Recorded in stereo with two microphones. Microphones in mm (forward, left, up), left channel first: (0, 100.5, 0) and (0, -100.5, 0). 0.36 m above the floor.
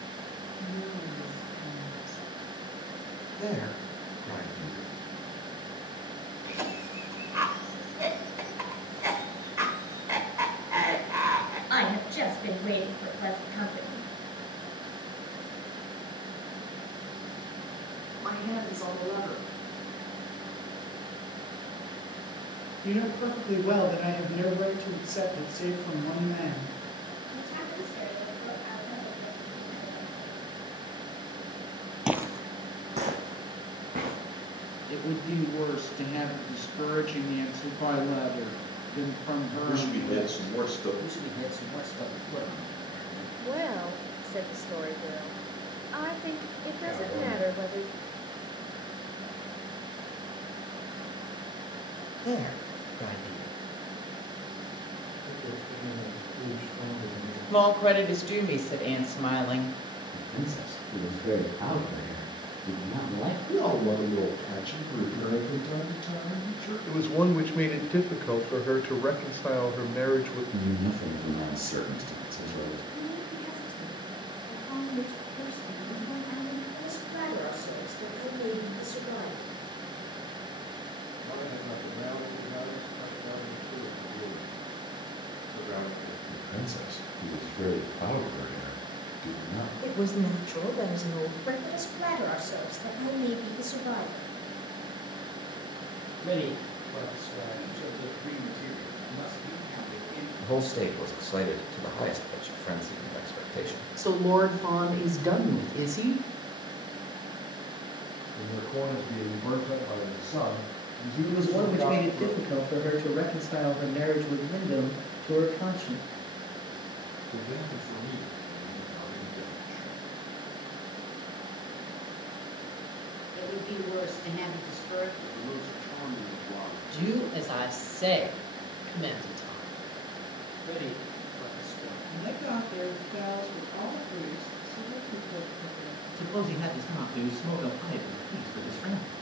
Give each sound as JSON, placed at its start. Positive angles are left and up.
{"t": 0.5, "sound": "a woman speaking", "side_deg": 50, "distance_m": 2.0}
{"t": 3.4, "sound": "a man speaking", "side_deg": 10, "distance_m": 2.5}
{"t": 6.5, "sound": "a cough", "side_deg": -15, "distance_m": 1.5}
{"t": 11.7, "sound": "a woman speaking", "side_deg": 55, "distance_m": 2.5}
{"t": 18.2, "sound": "a woman speaking", "side_deg": -10, "distance_m": 4.0}
{"t": 22.8, "sound": "a man speaking", "side_deg": 40, "distance_m": 3.5}
{"t": 27.3, "sound": "a woman speaking", "side_deg": -35, "distance_m": 4.0}
{"t": 32.1, "sound": "footsteps", "side_deg": -5, "distance_m": 0.5}
{"t": 34.9, "sound": "a woman speaking", "side_deg": 40, "distance_m": 2.0}
{"t": 39.7, "sound": "a man speaking", "side_deg": 20, "distance_m": 3.5}
{"t": 41.0, "sound": "a man speaking", "side_deg": 15, "distance_m": 2.5}
{"t": 43.4, "sound": "a woman speaking", "side_deg": -15, "distance_m": 0.9}
{"t": 46.8, "sound": "a man speaking", "side_deg": 5, "distance_m": 4.5}
{"t": 52.2, "sound": "a man speaking", "side_deg": 35, "distance_m": 1.4}
{"t": 55.2, "sound": "a man speaking", "side_deg": -40, "distance_m": 5.5}
{"t": 57.5, "sound": "a woman speaking", "side_deg": 30, "distance_m": 1.5}
{"t": 60.1, "sound": "a man speaking", "side_deg": -20, "distance_m": 3.0}
{"t": 63.5, "sound": "a man speaking", "side_deg": 25, "distance_m": 3.5}
{"t": 66.9, "sound": "a man speaking", "side_deg": 10, "distance_m": 1.0}
{"t": 70.5, "sound": "a man speaking", "side_deg": -50, "distance_m": 3.0}
{"t": 72.9, "sound": "a woman speaking", "side_deg": 5, "distance_m": 2.5}
{"t": 76.7, "sound": "a woman speaking", "side_deg": -80, "distance_m": 4.0}
{"t": 81.2, "sound": "a man speaking", "side_deg": -15, "distance_m": 5.5}
{"t": 86.3, "sound": "a man speaking", "side_deg": 55, "distance_m": 2.0}
{"t": 89.8, "sound": "a woman speaking", "side_deg": 20, "distance_m": 1.3}
{"t": 91.6, "sound": "a woman speaking", "side_deg": -60, "distance_m": 1.7}
{"t": 96.2, "sound": "a man speaking", "side_deg": 10, "distance_m": 3.5}
{"t": 97.6, "sound": "a man speaking", "side_deg": -45, "distance_m": 2.5}
{"t": 100.4, "sound": "a man speaking", "side_deg": 25, "distance_m": 1.2}
{"t": 104.0, "sound": "a woman speaking", "side_deg": -15, "distance_m": 1.4}
{"t": 108.4, "sound": "a man speaking", "side_deg": 15, "distance_m": 2.5}
{"t": 111.3, "sound": "a man speaking", "side_deg": 0, "distance_m": 5.5}
{"t": 117.3, "sound": "a man speaking", "side_deg": -75, "distance_m": 3.0}
{"t": 123.3, "sound": "a woman speaking", "side_deg": 40, "distance_m": 3.0}
{"t": 125.2, "sound": "a man speaking", "side_deg": 0, "distance_m": 5.5}
{"t": 126.9, "sound": "a woman speaking", "side_deg": -30, "distance_m": 1.3}
{"t": 130.7, "sound": "a man speaking", "side_deg": 20, "distance_m": 4.0}
{"t": 132.1, "sound": "a woman speaking", "side_deg": -50, "distance_m": 4.0}
{"t": 136.2, "sound": "a man speaking", "side_deg": -5, "distance_m": 5.0}